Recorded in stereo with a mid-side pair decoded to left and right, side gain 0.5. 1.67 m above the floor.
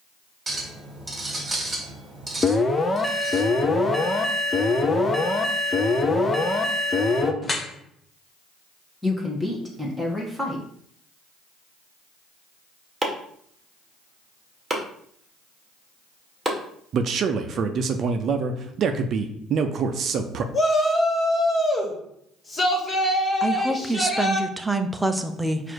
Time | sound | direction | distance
0.5 | a clink | 20° right | 1.9 m
2.4 | an alarm | 20° left | 0.7 m
7.4 | dripping | 25° left | 0.8 m
9.0 | a woman speaking | 5° left | 1.2 m
13.0 | chopping | 15° right | 1.5 m
16.9 | a man speaking | 55° right | 0.5 m
20.5 | a shout | 25° left | 1.4 m
23.4 | a woman speaking | 10° right | 0.6 m